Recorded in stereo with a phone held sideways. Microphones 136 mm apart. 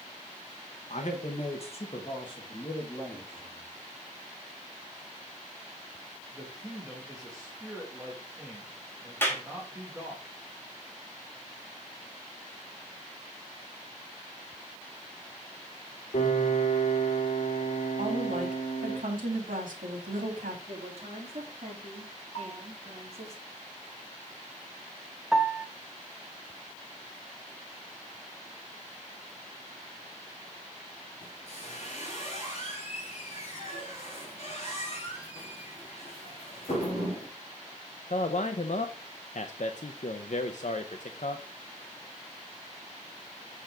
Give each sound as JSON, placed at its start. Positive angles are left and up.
{"t": 0.9, "sound": "a man speaking", "side_deg": 65, "distance_m": 1.2}
{"t": 6.3, "sound": "a man speaking", "side_deg": -10, "distance_m": 1.8}
{"t": 9.2, "sound": "a clap", "side_deg": 15, "distance_m": 1.8}
{"t": 16.1, "sound": "a piano", "side_deg": 65, "distance_m": 3.0}
{"t": 18.0, "sound": "a woman speaking", "side_deg": -85, "distance_m": 2.5}
{"t": 20.7, "sound": "a woman speaking", "side_deg": -50, "distance_m": 2.5}
{"t": 22.4, "sound": "a bell", "side_deg": 50, "distance_m": 2.5}
{"t": 25.3, "sound": "a piano", "side_deg": -5, "distance_m": 0.6}
{"t": 31.2, "sound": "a squeak", "side_deg": 50, "distance_m": 3.5}
{"t": 38.1, "sound": "a man speaking", "side_deg": 60, "distance_m": 0.5}